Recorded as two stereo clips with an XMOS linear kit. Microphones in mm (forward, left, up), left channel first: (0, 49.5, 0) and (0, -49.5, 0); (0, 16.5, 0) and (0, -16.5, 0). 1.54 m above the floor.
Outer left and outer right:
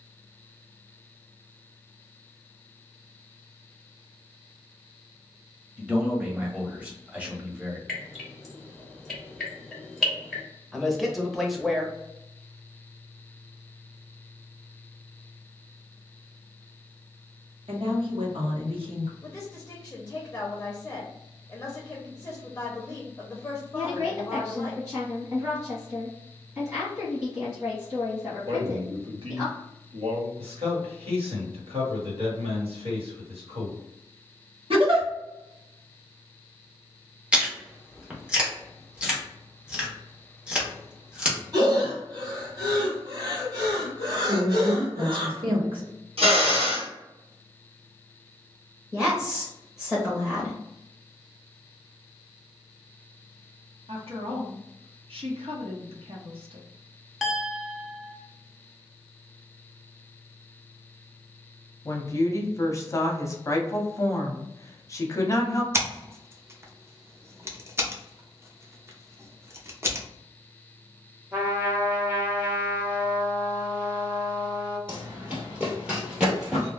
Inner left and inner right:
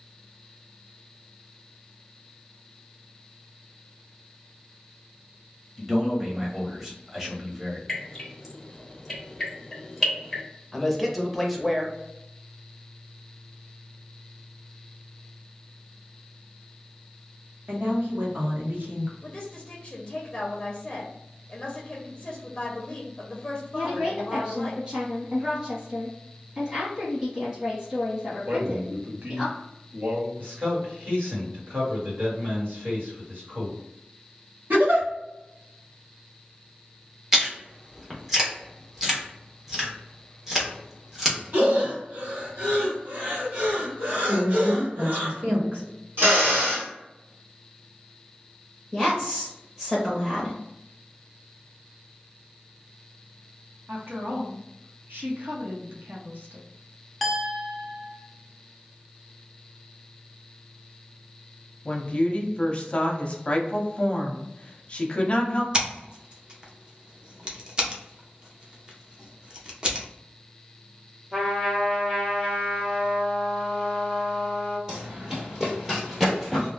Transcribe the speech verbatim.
If you don't obey my orders, I shall be very... I must get to the place where... And now he went on and became... With this distinction take thou what I said, unless it can consist with thy belief of the first father. He had a great affection for Chatham and Rochester, and after he began to write stories that were printed, the, the scout hastened to cover the dead man's face with his coat. answered Felix. Yes, said the lad. After all, she coveted the candlestick. When Beauty first saw his frightful form, she could not help...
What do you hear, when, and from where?
5.8 s a man speaking: 10° right (ahead or behind), 0.9 m
7.9 s dripping: centre (ahead or behind), 1.1 m
10.7 s a man speaking: centre (ahead or behind), 0.7 m
17.7 s a woman speaking: 70° right (ahead or behind), 1.0 m
19.2 s a woman speaking: 15° left (ahead or behind), 0.6 m
23.7 s a woman speaking: 15° right (ahead or behind), 1.0 m
28.5 s a man speaking: 65° right (ahead or behind), 0.9 m
30.4 s a man speaking: 75° right (ahead or behind), 1.4 m
34.7 s a giggle: 70° right (ahead or behind), 1.0 m
37.3 s chewing: 10° right (ahead or behind), 0.9 m
41.5 s breathing: 45° right (ahead or behind), 1.8 m
44.3 s a woman speaking: 60° right (ahead or behind), 1.2 m
46.2 s a drill: 75° right (ahead or behind), 1.6 m
48.9 s a woman speaking: 5° right (ahead or behind), 0.7 m
53.9 s a woman speaking: 70° right (ahead or behind), 0.9 m
57.2 s a clink: centre (ahead or behind), 0.6 m
61.9 s a woman speaking: 30° left (ahead or behind), 0.6 m
65.7 s scissors: 25° right (ahead or behind), 0.6 m
71.3 s a trumpet: 15° right (ahead or behind), 0.9 m
74.9 s running footsteps: 20° right (ahead or behind), 1.7 m; by 76.7 s 5° right (ahead or behind), 1.6 m